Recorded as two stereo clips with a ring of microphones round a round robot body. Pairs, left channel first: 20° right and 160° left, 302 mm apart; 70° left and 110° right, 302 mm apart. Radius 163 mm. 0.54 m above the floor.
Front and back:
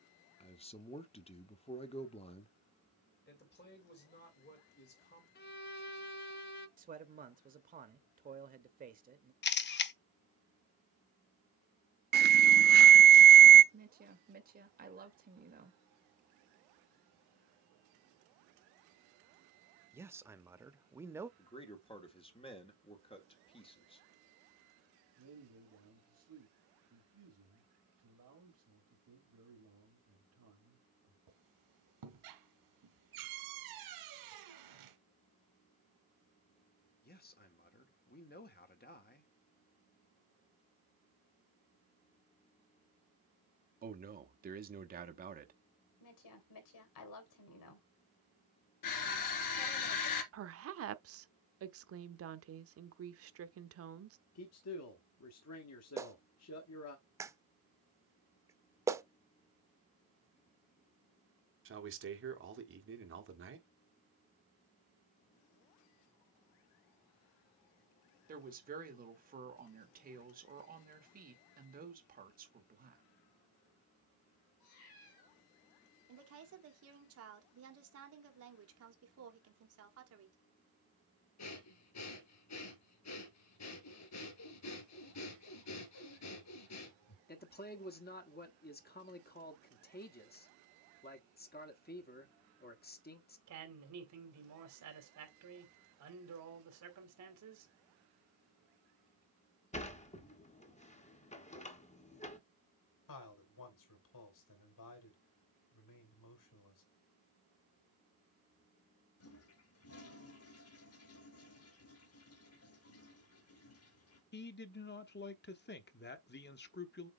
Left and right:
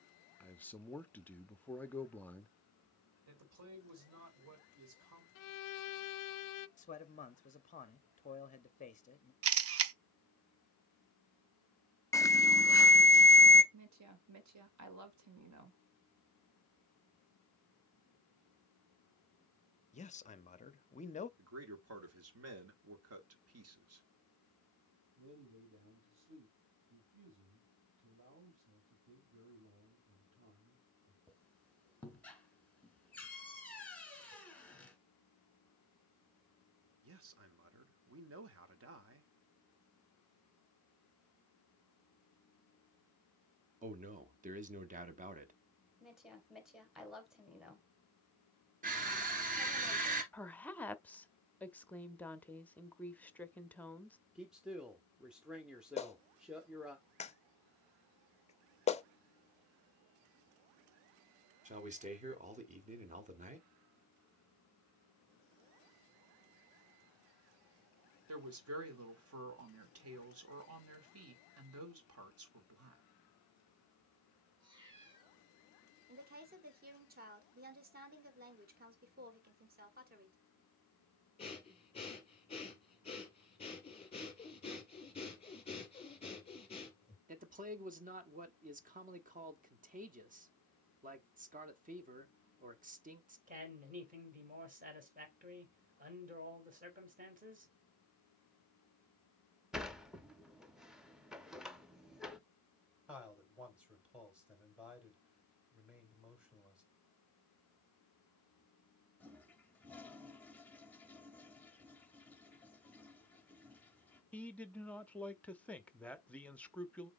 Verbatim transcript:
I have some work to do before I go blind. That the plague was not what is coming. Sweat of months was upon it. Toil had defaced it. Mitya, Mitya, I loved him, you know. Yes, I muttered. We know. The greater part of his men were cut to pieces. Then he lay down to sleep, refusing to allow himself to think very long at a time. Yes, I muttered. We know how to die. Oh no, there is no doubt about it. Mitya, Mitya, I loved him, you know. Perhaps, exclaimed Dantes in grief-stricken tones. Keep still. Restrain yourself. Shut your eyes. Shall we stay here all the evening and all the night? There was very little fur on their tails or on their feet, and those parts were black. In the case of the hearing child, the understanding of language comes before he can himself utter it. That the plague was not what is commonly called contagious, like scarlet fever or extinct. Can anything be more satisfactory under all the circumstances? The child, at once repulsed and invited, remained motionless. He did not like to think that the unscrupulous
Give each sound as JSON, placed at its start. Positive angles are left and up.
{"t": 0.4, "sound": "a man speaking", "azimuth_deg": -5, "distance_m": 0.7}
{"t": 3.3, "sound": "a man speaking", "azimuth_deg": -80, "distance_m": 2.5}
{"t": 5.3, "sound": "a violin", "azimuth_deg": 35, "distance_m": 0.6}
{"t": 6.8, "sound": "a man speaking", "azimuth_deg": 115, "distance_m": 0.7}
{"t": 9.4, "sound": "a camera shutter", "azimuth_deg": -75, "distance_m": 0.6}
{"t": 12.1, "sound": "an alarm", "azimuth_deg": 140, "distance_m": 0.8}
{"t": 13.7, "sound": "a woman speaking", "azimuth_deg": -145, "distance_m": 1.9}
{"t": 19.9, "sound": "a man speaking", "azimuth_deg": 85, "distance_m": 0.7}
{"t": 21.4, "sound": "a man speaking", "azimuth_deg": -90, "distance_m": 1.7}
{"t": 25.2, "sound": "a man speaking", "azimuth_deg": -160, "distance_m": 2.5}
{"t": 31.3, "sound": "a squeak", "azimuth_deg": 155, "distance_m": 1.9}
{"t": 37.0, "sound": "a man speaking", "azimuth_deg": -75, "distance_m": 1.2}
{"t": 43.8, "sound": "a man speaking", "azimuth_deg": -160, "distance_m": 0.9}
{"t": 46.0, "sound": "a woman speaking", "azimuth_deg": -25, "distance_m": 3.0}
{"t": 48.8, "sound": "crushing", "azimuth_deg": -50, "distance_m": 1.7}
{"t": 50.3, "sound": "a woman speaking", "azimuth_deg": 150, "distance_m": 0.8}
{"t": 54.4, "sound": "a man speaking", "azimuth_deg": -25, "distance_m": 0.9}
{"t": 56.0, "sound": "a clap", "azimuth_deg": 90, "distance_m": 0.7}
{"t": 61.6, "sound": "a man speaking", "azimuth_deg": -170, "distance_m": 1.8}
{"t": 68.3, "sound": "a woman speaking", "azimuth_deg": -145, "distance_m": 2.0}
{"t": 74.6, "sound": "a cat meowing", "azimuth_deg": -35, "distance_m": 3.5}
{"t": 76.1, "sound": "a woman speaking", "azimuth_deg": -170, "distance_m": 2.0}
{"t": 81.4, "sound": "breathing", "azimuth_deg": 0, "distance_m": 2.5}
{"t": 87.3, "sound": "a man speaking", "azimuth_deg": -65, "distance_m": 1.4}
{"t": 93.5, "sound": "a woman speaking", "azimuth_deg": -175, "distance_m": 3.0}
{"t": 99.7, "sound": "a sliding door", "azimuth_deg": -25, "distance_m": 1.0}
{"t": 103.1, "sound": "a man speaking", "azimuth_deg": -25, "distance_m": 3.0}
{"t": 109.2, "sound": "a toilet flushing", "azimuth_deg": -15, "distance_m": 1.4}
{"t": 114.3, "sound": "a man speaking", "azimuth_deg": -15, "distance_m": 0.8}